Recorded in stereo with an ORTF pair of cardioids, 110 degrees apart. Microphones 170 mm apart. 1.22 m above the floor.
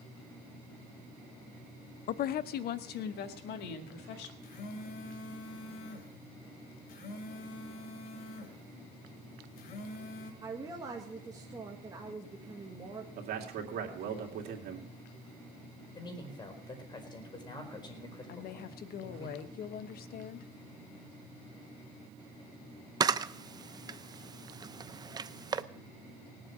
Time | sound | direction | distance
2.1 | a woman speaking | 55° left | 0.6 m
4.4 | a phone buzzing | 65° left | 2.5 m
10.4 | a woman speaking | 20° right | 1.7 m
13.2 | a man speaking | 70° right | 2.5 m
15.9 | a man speaking | 25° left | 4.5 m
18.3 | a woman speaking | 65° left | 1.3 m
23.0 | a camera shutter | 25° right | 0.5 m